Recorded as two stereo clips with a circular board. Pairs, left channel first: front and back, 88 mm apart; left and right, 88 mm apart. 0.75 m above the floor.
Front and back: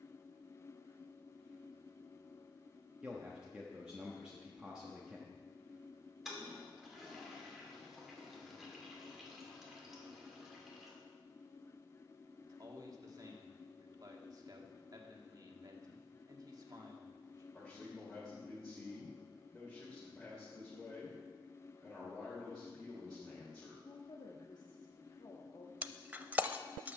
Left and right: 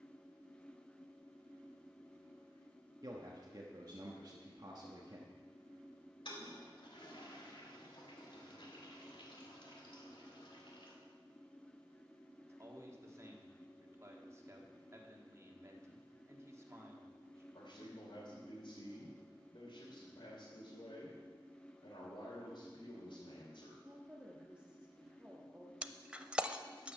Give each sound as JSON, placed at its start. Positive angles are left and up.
{"t": 3.0, "sound": "a man speaking", "azimuth_deg": -105, "distance_m": 1.2}
{"t": 6.2, "sound": "a toilet flushing", "azimuth_deg": 95, "distance_m": 2.0}
{"t": 12.4, "sound": "a man speaking", "azimuth_deg": -140, "distance_m": 1.6}
{"t": 17.5, "sound": "a man speaking", "azimuth_deg": 85, "distance_m": 2.5}
{"t": 23.9, "sound": "a woman speaking", "azimuth_deg": -15, "distance_m": 1.1}
{"t": 25.8, "sound": "breaking glass", "azimuth_deg": -150, "distance_m": 0.5}